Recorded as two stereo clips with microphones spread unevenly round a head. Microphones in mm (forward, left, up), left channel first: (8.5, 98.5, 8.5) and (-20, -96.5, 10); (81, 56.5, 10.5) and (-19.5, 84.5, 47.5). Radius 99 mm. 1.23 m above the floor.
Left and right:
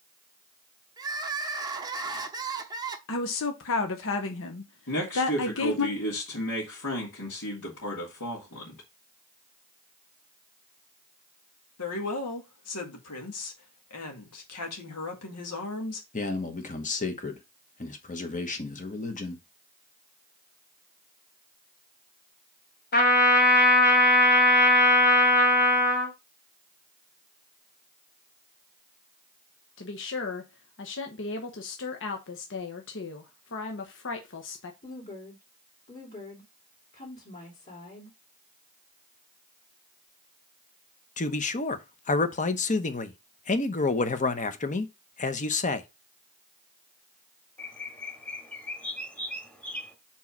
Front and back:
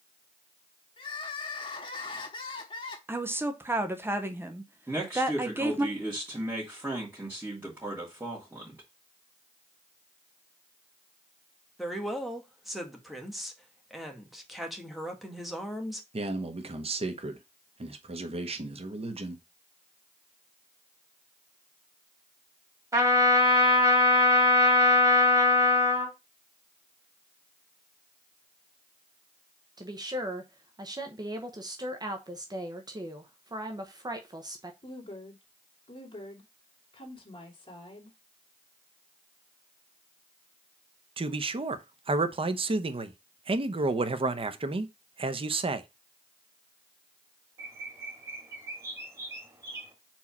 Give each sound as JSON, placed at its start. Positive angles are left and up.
{"t": 1.0, "sound": "crying", "azimuth_deg": -60, "distance_m": 0.8}
{"t": 3.1, "sound": "a woman speaking", "azimuth_deg": 90, "distance_m": 0.9}
{"t": 4.9, "sound": "a man speaking", "azimuth_deg": 95, "distance_m": 3.0}
{"t": 11.8, "sound": "a woman speaking", "azimuth_deg": 75, "distance_m": 2.0}
{"t": 16.1, "sound": "a man speaking", "azimuth_deg": 135, "distance_m": 1.1}
{"t": 22.9, "sound": "a trumpet", "azimuth_deg": 120, "distance_m": 2.0}
{"t": 29.8, "sound": "a woman speaking", "azimuth_deg": 110, "distance_m": 1.1}
{"t": 34.8, "sound": "a woman speaking", "azimuth_deg": 30, "distance_m": 2.5}
{"t": 41.2, "sound": "a man speaking", "azimuth_deg": 135, "distance_m": 0.8}
{"t": 47.6, "sound": "a bird", "azimuth_deg": 165, "distance_m": 1.2}